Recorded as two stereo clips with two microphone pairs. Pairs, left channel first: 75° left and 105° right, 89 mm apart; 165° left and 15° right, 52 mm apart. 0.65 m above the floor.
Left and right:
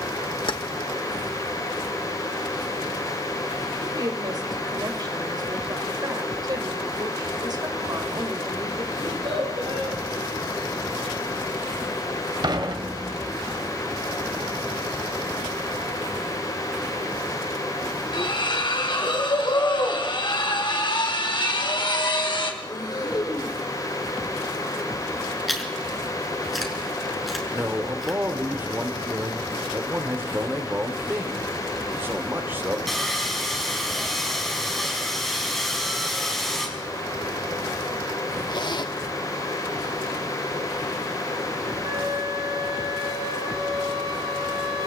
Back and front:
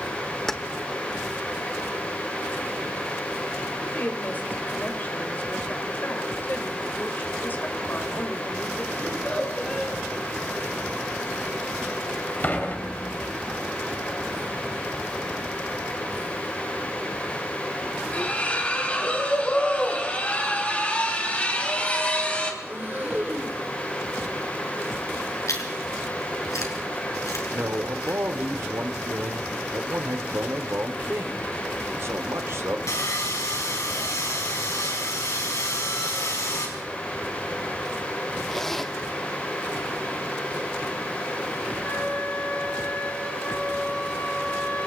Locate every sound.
0.5 s keys jangling: 85° left, 1.2 m
3.8 s a woman speaking: 145° right, 3 m
9.0 s a child speaking: 130° right, 9 m
12.4 s dishes clattering: 140° right, 2 m
18.1 s a splash: 100° left, 3 m
22.6 s breathing: 30° left, 7 m
25.5 s chewing: 165° left, 4.5 m
27.5 s a man speaking: 40° right, 1.8 m
32.9 s sawing: 160° left, 5 m
38.5 s a zipper: 80° left, 1.0 m
41.8 s a flute: 130° right, 9.5 m